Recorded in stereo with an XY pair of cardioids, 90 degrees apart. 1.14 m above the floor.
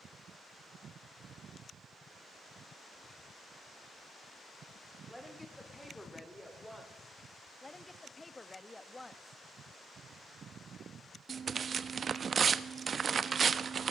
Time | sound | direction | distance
5.1 | a woman speaking | 15° left | 4 m
7.6 | a woman speaking | 25° left | 1.4 m
11.3 | tearing paper | 45° right | 1.0 m